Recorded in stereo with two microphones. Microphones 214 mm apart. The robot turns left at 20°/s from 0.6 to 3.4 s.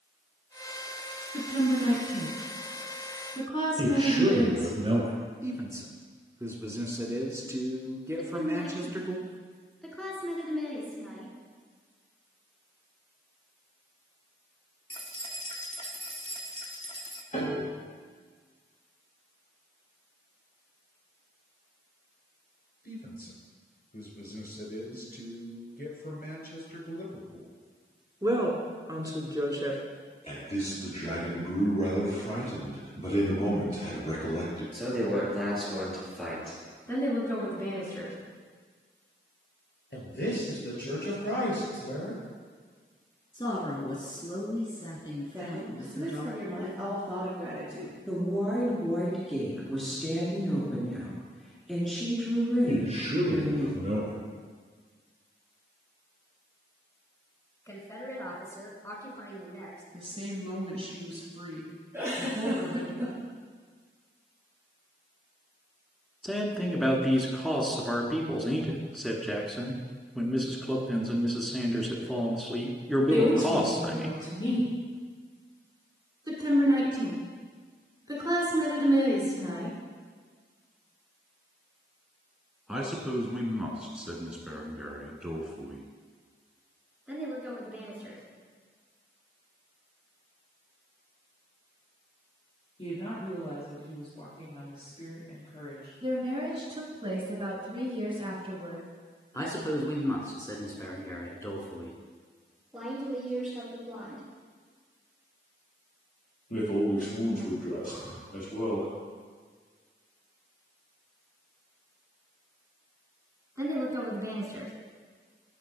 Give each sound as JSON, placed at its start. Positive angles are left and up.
{"t": 1.3, "sound": "a woman speaking", "side_deg": 30, "distance_m": 1.6}
{"t": 3.8, "sound": "a man speaking", "side_deg": -25, "distance_m": 1.5}
{"t": 5.4, "sound": "a man speaking", "side_deg": -15, "distance_m": 1.1}
{"t": 8.2, "sound": "a woman speaking", "side_deg": 0, "distance_m": 1.4}
{"t": 14.9, "sound": "keys jangling", "side_deg": 25, "distance_m": 0.8}
{"t": 17.3, "sound": "a piano", "side_deg": 35, "distance_m": 3.0}
{"t": 22.9, "sound": "a man speaking", "side_deg": 45, "distance_m": 1.5}
{"t": 28.2, "sound": "a woman speaking", "side_deg": -20, "distance_m": 1.2}
{"t": 30.3, "sound": "a man speaking", "side_deg": 30, "distance_m": 2.5}
{"t": 34.7, "sound": "a man speaking", "side_deg": 0, "distance_m": 3.0}
{"t": 36.9, "sound": "a woman speaking", "side_deg": 10, "distance_m": 1.8}
{"t": 39.9, "sound": "a man speaking", "side_deg": 60, "distance_m": 2.5}
{"t": 43.3, "sound": "a woman speaking", "side_deg": 20, "distance_m": 1.4}
{"t": 45.3, "sound": "a woman speaking", "side_deg": -15, "distance_m": 2.5}
{"t": 48.1, "sound": "a woman speaking", "side_deg": 0, "distance_m": 2.0}
{"t": 52.7, "sound": "a man speaking", "side_deg": -35, "distance_m": 1.3}
{"t": 57.7, "sound": "a woman speaking", "side_deg": 15, "distance_m": 1.1}
{"t": 59.9, "sound": "a woman speaking", "side_deg": -30, "distance_m": 1.4}
{"t": 61.9, "sound": "a giggle", "side_deg": -10, "distance_m": 2.5}
{"t": 66.2, "sound": "a man speaking", "side_deg": 0, "distance_m": 1.1}
{"t": 73.1, "sound": "a woman speaking", "side_deg": 20, "distance_m": 3.5}
{"t": 76.3, "sound": "a woman speaking", "side_deg": -20, "distance_m": 1.7}
{"t": 82.7, "sound": "a man speaking", "side_deg": -5, "distance_m": 1.2}
{"t": 87.1, "sound": "a woman speaking", "side_deg": -5, "distance_m": 1.9}
{"t": 92.8, "sound": "a woman speaking", "side_deg": 30, "distance_m": 1.8}
{"t": 96.0, "sound": "a woman speaking", "side_deg": -25, "distance_m": 1.1}
{"t": 99.3, "sound": "a man speaking", "side_deg": 15, "distance_m": 1.1}
{"t": 102.7, "sound": "a woman speaking", "side_deg": 0, "distance_m": 3.0}
{"t": 106.5, "sound": "a man speaking", "side_deg": 40, "distance_m": 3.0}
{"t": 107.8, "sound": "breathing", "side_deg": -15, "distance_m": 1.5}
{"t": 113.6, "sound": "a woman speaking", "side_deg": -15, "distance_m": 1.1}